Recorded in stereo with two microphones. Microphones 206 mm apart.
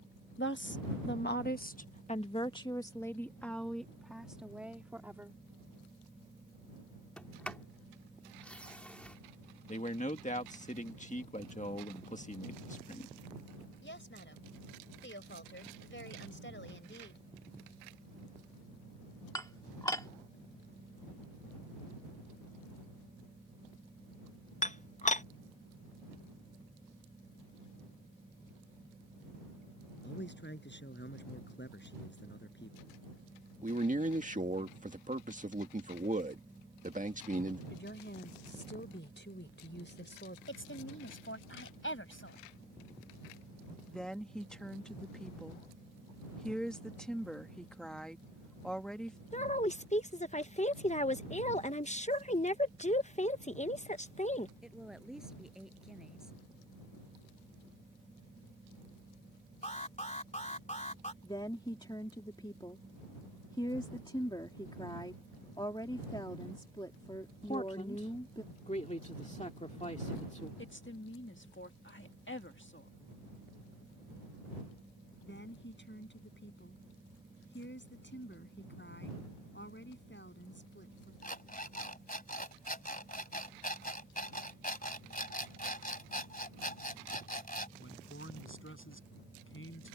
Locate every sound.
0.4 s a woman speaking: 65° left (ahead or behind); by 5.4 s 10° right (ahead or behind)
7.2 s a sliding door: 5° left (ahead or behind)
9.7 s a man speaking: 35° left (ahead or behind)
13.8 s a woman speaking: 65° left (ahead or behind)
19.4 s dishes clattering: 15° left (ahead or behind)
24.6 s dishes clattering: 35° left (ahead or behind)
30.0 s a man speaking: 60° left (ahead or behind)
33.6 s a man speaking: 40° right (ahead or behind)
37.7 s a woman speaking: 60° left (ahead or behind)
40.5 s a woman speaking: 75° left (ahead or behind)
43.9 s a woman speaking: 5° left (ahead or behind)
49.3 s a woman speaking: 35° left (ahead or behind)
54.6 s a woman speaking: 5° right (ahead or behind)
59.6 s an alarm: 35° left (ahead or behind)
61.2 s a woman speaking: 20° left (ahead or behind)
67.4 s a man speaking: 35° left (ahead or behind)
70.6 s a woman speaking: 70° left (ahead or behind)
75.2 s a woman speaking: 60° left (ahead or behind)
81.2 s an alarm clock: 45° left (ahead or behind)
87.8 s a man speaking: 80° left